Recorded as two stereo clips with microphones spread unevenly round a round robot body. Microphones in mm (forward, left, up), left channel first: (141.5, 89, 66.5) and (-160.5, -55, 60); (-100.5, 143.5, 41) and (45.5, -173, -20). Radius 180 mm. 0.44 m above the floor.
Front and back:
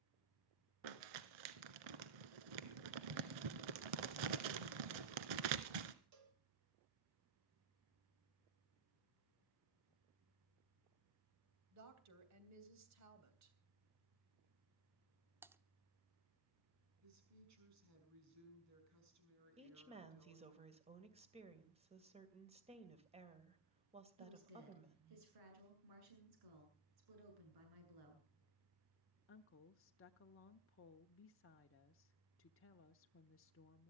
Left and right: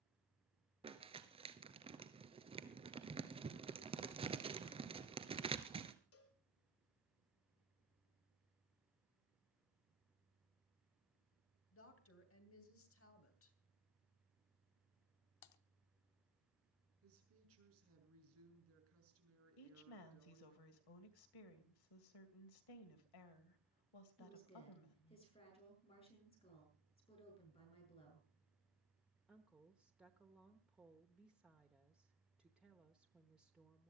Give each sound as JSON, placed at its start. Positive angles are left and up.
{"t": 0.8, "sound": "crumpling", "azimuth_deg": -145, "distance_m": 1.1}
{"t": 6.1, "sound": "a cowbell", "azimuth_deg": 165, "distance_m": 2.0}
{"t": 11.7, "sound": "a woman speaking", "azimuth_deg": 170, "distance_m": 3.0}
{"t": 15.4, "sound": "typing on a keyboard", "azimuth_deg": 130, "distance_m": 0.7}
{"t": 17.0, "sound": "a woman speaking", "azimuth_deg": -115, "distance_m": 6.0}
{"t": 19.6, "sound": "a woman speaking", "azimuth_deg": 135, "distance_m": 2.5}
{"t": 24.2, "sound": "a woman speaking", "azimuth_deg": -170, "distance_m": 8.0}
{"t": 29.3, "sound": "a woman speaking", "azimuth_deg": 10, "distance_m": 0.8}